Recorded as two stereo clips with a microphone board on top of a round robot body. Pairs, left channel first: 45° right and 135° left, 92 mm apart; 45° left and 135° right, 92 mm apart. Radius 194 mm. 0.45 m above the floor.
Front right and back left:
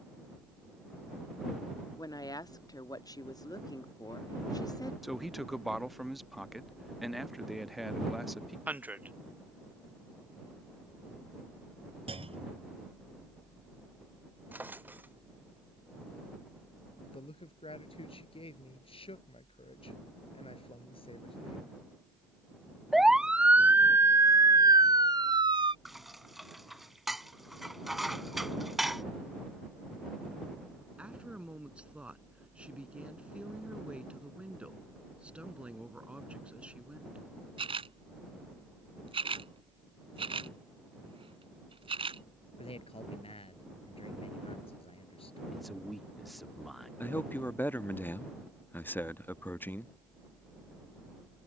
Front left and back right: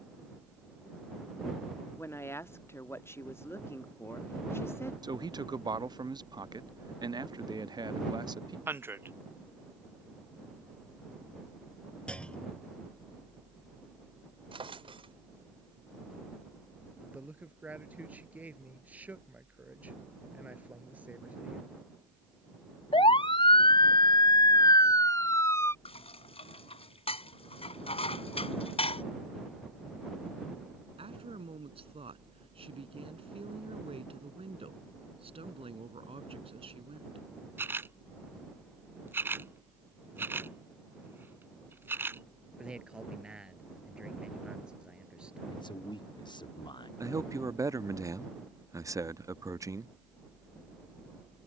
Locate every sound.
2.0 s a woman speaking: 10° right
5.0 s a man speaking: 135° right
8.7 s a man speaking: 170° right
12.1 s a clunk: 125° left
14.5 s a drawer: 155° right
17.0 s a man speaking: 60° right
22.9 s a siren: 45° left; by 25.8 s 110° left
25.9 s dishes clattering: 45° left
31.0 s a woman speaking: 145° right
37.6 s a camera shutter: 160° left
42.6 s a man speaking: 55° right
45.5 s a man speaking: 45° left
47.0 s a man speaking: 105° right